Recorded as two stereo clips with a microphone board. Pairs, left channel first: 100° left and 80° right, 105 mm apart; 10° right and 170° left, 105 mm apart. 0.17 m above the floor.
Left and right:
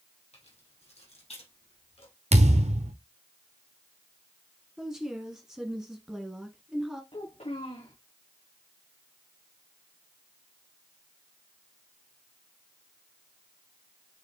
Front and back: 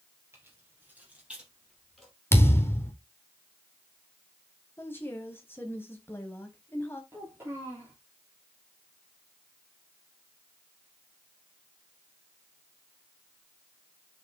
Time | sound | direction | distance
0.3 | keys jangling | 105° left | 3.5 m
2.3 | a thud | 80° right | 1.2 m
4.8 | a woman speaking | 5° right | 1.2 m
7.1 | a child speaking | 105° left | 3.5 m